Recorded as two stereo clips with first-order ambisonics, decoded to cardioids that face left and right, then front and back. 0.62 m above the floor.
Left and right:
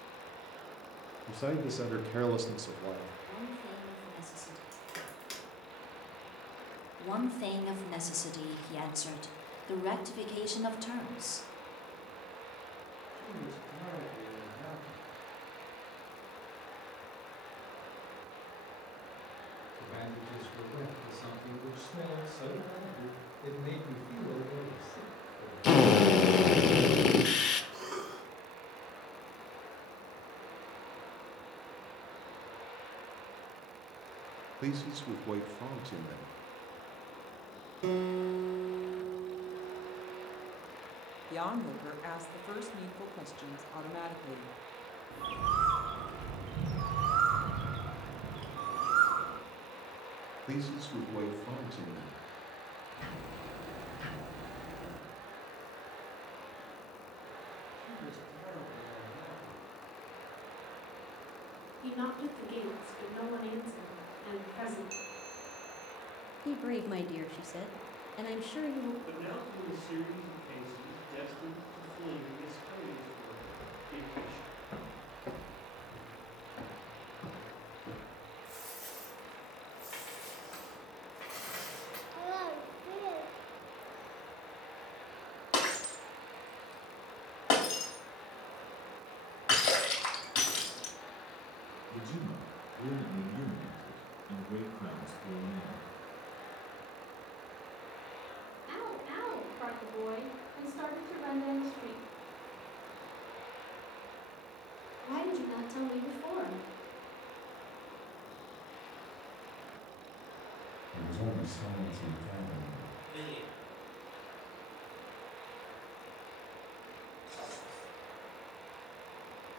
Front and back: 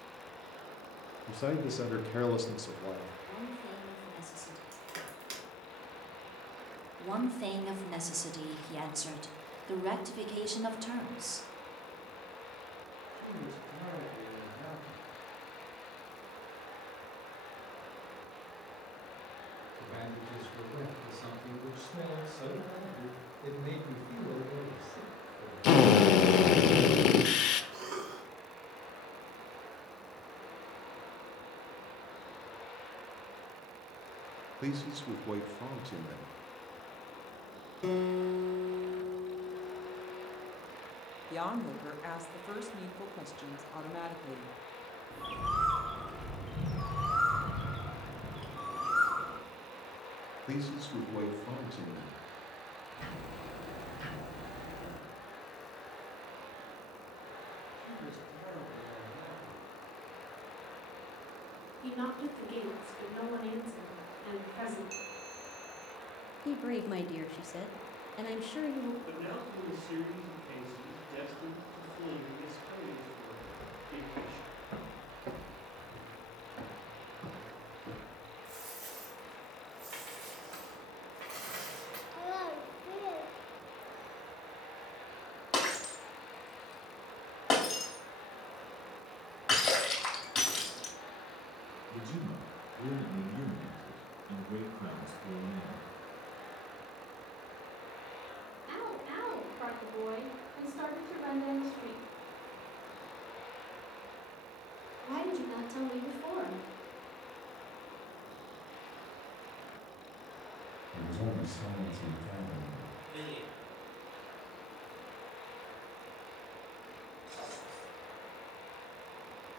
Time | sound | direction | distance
1.3 | a man speaking | 40° left | 0.6 m
3.2 | a woman speaking | 40° left | 1.2 m
4.7 | crushing | 160° left | 2 m
7.0 | a woman speaking | 115° left | 0.8 m
13.1 | a man speaking | 165° right | 3 m
19.8 | a man speaking | 130° left | 3.5 m
25.6 | a drill | 40° left | 0.5 m
27.7 | a cough | 175° left | 2 m
34.6 | a man speaking | 115° right | 0.6 m
37.8 | a guitar | 85° right | 1.1 m
41.3 | a woman speaking | 70° left | 0.6 m
45.1 | a bird | 90° right | 0.7 m
50.5 | a man speaking | 15° left | 1.1 m
53.0 | ticking | 140° left | 4 m
57.8 | a man speaking | 165° right | 3.5 m
61.8 | a woman speaking | 125° left | 3 m
64.9 | a bell | 120° right | 1.4 m
66.5 | a woman speaking | 50° left | 0.6 m
69.0 | a man speaking | 165° left | 3.5 m
73.4 | footsteps | 135° left | 4 m
75.7 | footsteps | 110° left | 3 m
78.5 | a dropped coin | 145° left | 4 m
82.1 | a child speaking | 70° right | 0.7 m
85.5 | breaking glass | 70° left | 2.5 m
91.9 | a man speaking | 145° left | 4 m
98.7 | a woman speaking | 155° right | 1.7 m
105.0 | a woman speaking | 130° left | 1.7 m
110.9 | a man speaking | 65° left | 3 m
113.1 | a man speaking | 145° left | 4 m
117.3 | a drawer | 160° left | 3.5 m